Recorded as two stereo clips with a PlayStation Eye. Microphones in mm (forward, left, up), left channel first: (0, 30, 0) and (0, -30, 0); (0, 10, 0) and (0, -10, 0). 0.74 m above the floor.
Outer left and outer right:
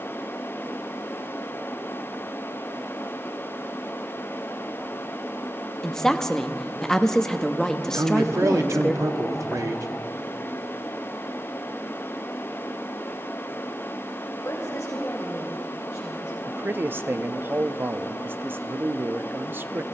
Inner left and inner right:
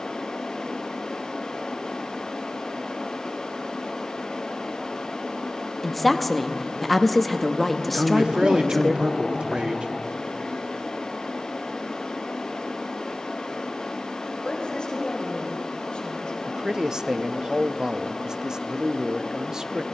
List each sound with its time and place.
5.8 s a woman speaking: 10° left (ahead or behind), 0.8 m
7.9 s a man speaking: 60° right (ahead or behind), 1.1 m
14.4 s a woman speaking: 60° left (ahead or behind), 3.5 m
16.5 s a man speaking: 35° right (ahead or behind), 0.6 m